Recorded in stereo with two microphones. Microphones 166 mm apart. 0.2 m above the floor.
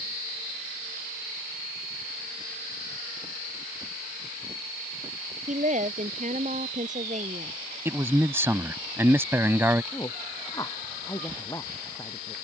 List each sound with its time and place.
5.5 s a woman speaking: 50° right (ahead or behind)
7.8 s a man speaking: 15° right (ahead or behind)
9.9 s a woman speaking: 20° left (ahead or behind)